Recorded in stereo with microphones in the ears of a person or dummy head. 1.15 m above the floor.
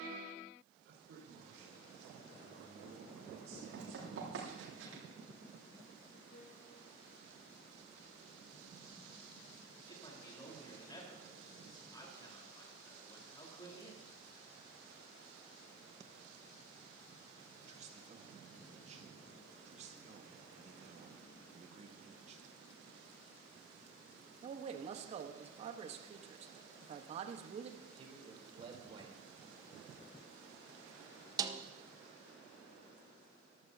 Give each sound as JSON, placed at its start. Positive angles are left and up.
{"t": 0.8, "sound": "a man speaking", "side_deg": -85, "distance_m": 4.0}
{"t": 3.7, "sound": "running footsteps", "side_deg": -80, "distance_m": 7.5}
{"t": 6.3, "sound": "a piano", "side_deg": 50, "distance_m": 4.0}
{"t": 9.9, "sound": "a man speaking", "side_deg": 25, "distance_m": 4.0}
{"t": 16.0, "sound": "breathing", "side_deg": -20, "distance_m": 1.1}
{"t": 17.7, "sound": "a man speaking", "side_deg": -35, "distance_m": 1.6}
{"t": 24.4, "sound": "a man speaking", "side_deg": -35, "distance_m": 1.2}
{"t": 27.8, "sound": "a man speaking", "side_deg": -25, "distance_m": 3.5}
{"t": 31.4, "sound": "a snare drum", "side_deg": -15, "distance_m": 0.7}